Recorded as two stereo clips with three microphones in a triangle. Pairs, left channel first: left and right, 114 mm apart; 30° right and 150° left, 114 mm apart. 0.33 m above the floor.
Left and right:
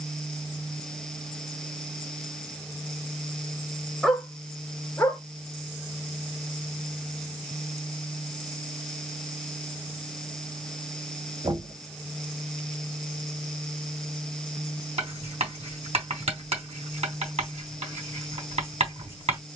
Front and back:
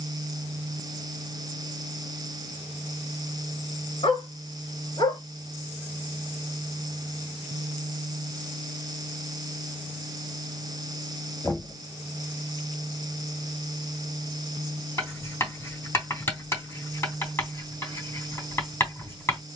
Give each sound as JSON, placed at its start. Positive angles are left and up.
{"t": 4.0, "sound": "a dog barking", "azimuth_deg": 0, "distance_m": 1.2}
{"t": 11.4, "sound": "knocking", "azimuth_deg": -90, "distance_m": 1.4}
{"t": 15.0, "sound": "writing", "azimuth_deg": -95, "distance_m": 3.0}